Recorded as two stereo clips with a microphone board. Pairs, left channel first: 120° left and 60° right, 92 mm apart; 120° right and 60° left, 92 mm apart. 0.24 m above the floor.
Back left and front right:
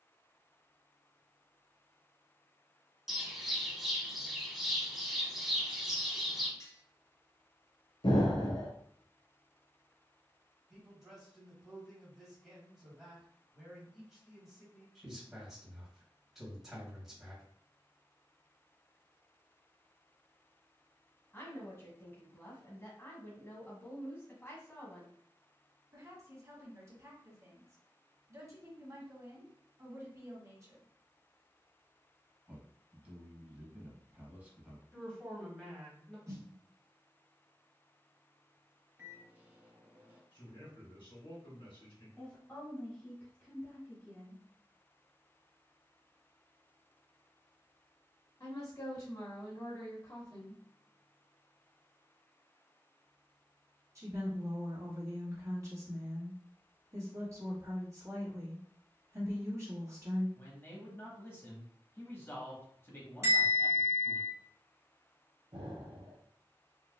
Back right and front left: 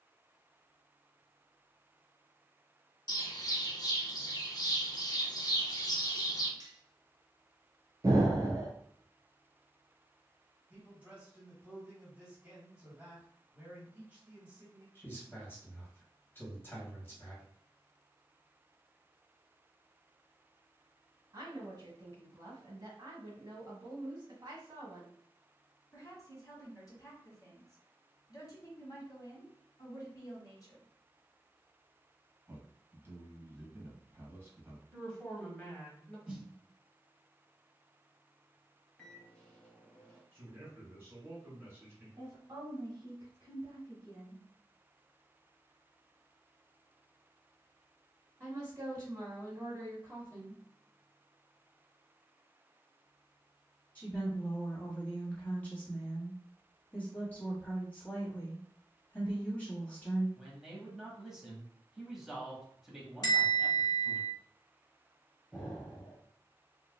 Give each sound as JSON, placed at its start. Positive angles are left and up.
{"t": 3.1, "sound": "a bird", "azimuth_deg": -145, "distance_m": 0.8}
{"t": 6.6, "sound": "cutlery clinking", "azimuth_deg": 75, "distance_m": 0.9}
{"t": 8.0, "sound": "an explosion", "azimuth_deg": 115, "distance_m": 0.9}
{"t": 10.7, "sound": "a man speaking", "azimuth_deg": 15, "distance_m": 1.7}
{"t": 14.9, "sound": "a man speaking", "azimuth_deg": -140, "distance_m": 1.6}
{"t": 21.3, "sound": "a woman speaking", "azimuth_deg": 65, "distance_m": 1.6}
{"t": 25.9, "sound": "a woman speaking", "azimuth_deg": -95, "distance_m": 1.4}
{"t": 32.5, "sound": "a man speaking", "azimuth_deg": 10, "distance_m": 1.4}
{"t": 34.9, "sound": "a woman speaking", "azimuth_deg": -175, "distance_m": 1.2}
{"t": 36.3, "sound": "a snare drum", "azimuth_deg": -20, "distance_m": 1.3}
{"t": 39.0, "sound": "a microwave", "azimuth_deg": -50, "distance_m": 1.0}
{"t": 40.3, "sound": "a man speaking", "azimuth_deg": 120, "distance_m": 2.0}
{"t": 42.2, "sound": "a woman speaking", "azimuth_deg": 70, "distance_m": 1.2}
{"t": 48.4, "sound": "a woman speaking", "azimuth_deg": 105, "distance_m": 1.8}
{"t": 54.0, "sound": "a woman speaking", "azimuth_deg": -65, "distance_m": 1.5}
{"t": 60.4, "sound": "a man speaking", "azimuth_deg": 140, "distance_m": 1.0}
{"t": 63.2, "sound": "a bell", "azimuth_deg": -100, "distance_m": 1.6}
{"t": 65.5, "sound": "an explosion", "azimuth_deg": -35, "distance_m": 1.3}